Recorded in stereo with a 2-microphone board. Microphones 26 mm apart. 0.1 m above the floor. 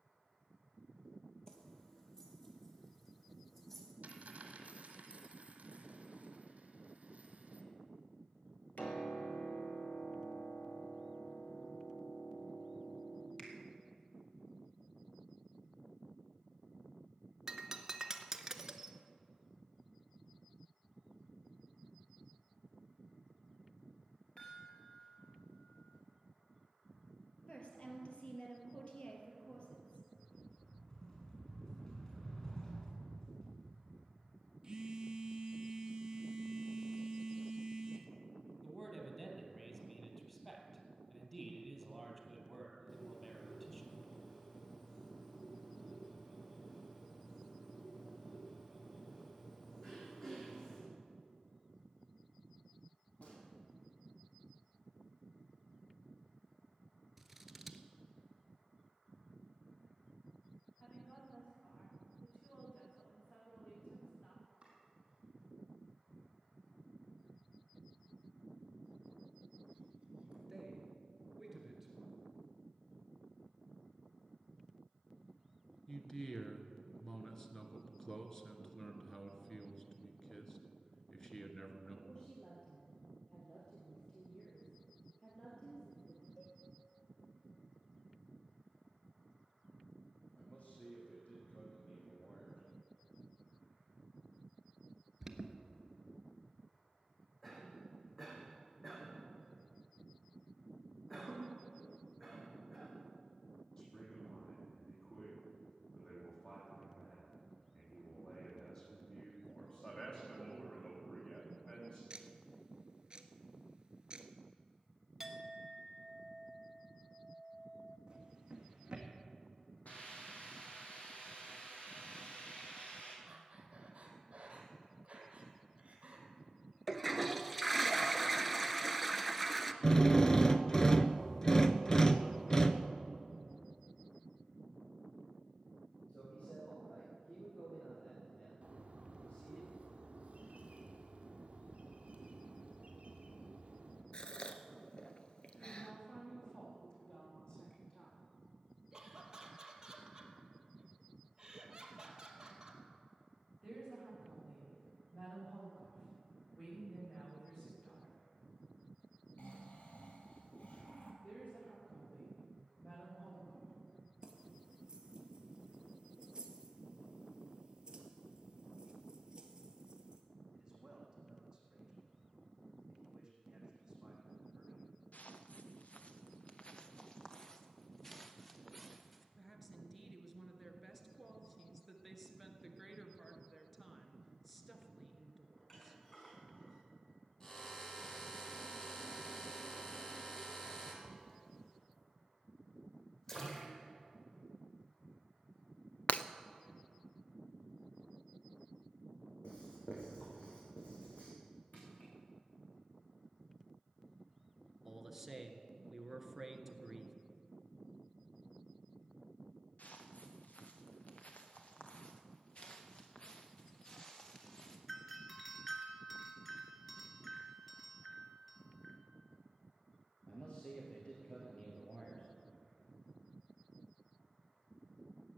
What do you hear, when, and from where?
1.5 s keys jangling: 30° left (ahead or behind), 1.8 m; by 3.9 s 15° left (ahead or behind), 3.5 m
4.0 s a dropped coin: 70° right (ahead or behind), 1.5 m
8.8 s a piano: 85° left, 1.7 m
13.4 s a finger snap: 40° left (ahead or behind), 2 m
17.5 s breaking glass: 20° right (ahead or behind), 0.9 m
24.4 s a chime: 50° left (ahead or behind), 4 m
27.5 s a woman speaking: 55° left (ahead or behind), 3 m
30.1 s a rattle: 30° left (ahead or behind), 6 m
34.6 s a phone buzzing: 25° right (ahead or behind), 1.0 m
38.6 s a man speaking: 5° left (ahead or behind), 2.5 m
42.9 s a bird: 5° left (ahead or behind), 3 m
49.8 s throat clearing: 20° left (ahead or behind), 5 m
53.2 s a gunshot: 70° left (ahead or behind), 3.5 m
57.2 s scissors: 10° right (ahead or behind), 0.9 m
60.8 s a woman speaking: 60° left (ahead or behind), 6 m
64.6 s chopping: 45° right (ahead or behind), 5 m
70.5 s a man speaking: 10° right (ahead or behind), 2 m
75.9 s a man speaking: 25° left (ahead or behind), 1.4 m
82.1 s a woman speaking: 35° left (ahead or behind), 2.5 m
86.4 s a cowbell: 25° left (ahead or behind), 3.5 m
90.3 s a man speaking: 75° left (ahead or behind), 5.5 m
95.2 s an alarm: 15° right (ahead or behind), 1.0 m
97.4 s a cough: 10° left (ahead or behind), 5 m
103.8 s a man speaking: 40° left (ahead or behind), 5 m
109.5 s a man speaking: 45° left (ahead or behind), 6.5 m
112.1 s ticking: 40° right (ahead or behind), 1.1 m
115.2 s a clink: 15° right (ahead or behind), 1.1 m
118.1 s a drawer: 40° right (ahead or behind), 2.5 m
119.8 s a hiss: 75° left (ahead or behind), 3.5 m
123.2 s breathing: 55° right (ahead or behind), 2.5 m
126.9 s a toilet flushing: 5° left (ahead or behind), 0.7 m
129.8 s a drill: 25° left (ahead or behind), 0.7 m
136.1 s a man speaking: 55° left (ahead or behind), 4.5 m
138.6 s a bird: 55° right (ahead or behind), 1.7 m
144.1 s a gasp: 40° left (ahead or behind), 1.1 m
145.6 s a woman speaking: 45° left (ahead or behind), 6 m
148.9 s laughter: 25° right (ahead or behind), 2.5 m
153.6 s a woman speaking: 35° left (ahead or behind), 6.5 m
159.4 s snoring: 60° left (ahead or behind), 2 m
161.2 s a woman speaking: 80° left, 5.5 m
164.2 s keys jangling: 35° right (ahead or behind), 1.8 m
170.5 s a man speaking: 25° right (ahead or behind), 4.5 m
175.1 s footsteps: 85° left, 1.5 m; by 179.2 s 5° left (ahead or behind), 2.5 m
179.3 s a woman speaking: centre (ahead or behind), 1.6 m
185.6 s dishes clattering: 25° left (ahead or behind), 5.5 m
187.4 s a drill: 20° left (ahead or behind), 3 m
191.0 s a splash: 30° left (ahead or behind), 4 m
196.1 s breaking glass: 75° left (ahead or behind), 0.7 m
199.4 s writing: 55° left (ahead or behind), 4.5 m
201.7 s crushing: 80° left, 6 m
204.8 s a man speaking: 10° right (ahead or behind), 1.2 m
209.8 s footsteps: 90° left, 2 m; by 214.8 s 30° left (ahead or behind), 3 m
214.9 s a doorbell: centre (ahead or behind), 1.6 m
220.3 s a man speaking: 45° left (ahead or behind), 2 m